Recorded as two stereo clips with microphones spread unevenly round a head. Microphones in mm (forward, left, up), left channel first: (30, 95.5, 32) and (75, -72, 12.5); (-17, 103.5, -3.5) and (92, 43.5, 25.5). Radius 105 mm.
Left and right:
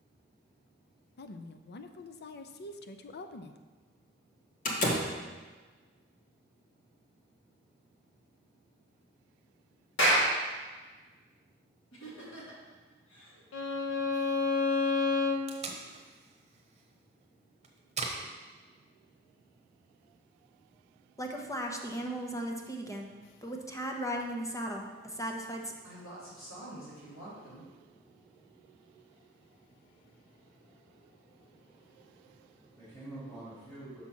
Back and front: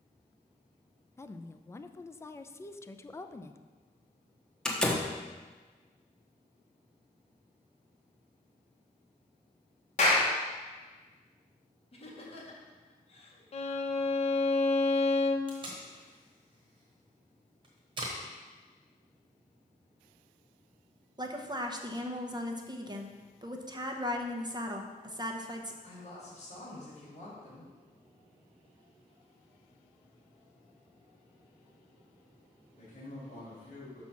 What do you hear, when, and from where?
1.2 s a woman speaking: 95° left, 0.5 m
4.7 s a door slam: 65° left, 1.2 m
10.0 s a clap: 135° left, 2.0 m
11.9 s laughter: 125° left, 2 m
13.5 s a violin: 125° left, 0.6 m
15.5 s tape being pulled: 85° right, 0.9 m
21.2 s a woman speaking: 30° left, 1.0 m
25.8 s a woman speaking: 125° left, 3.5 m
32.8 s a man speaking: 175° right, 1.9 m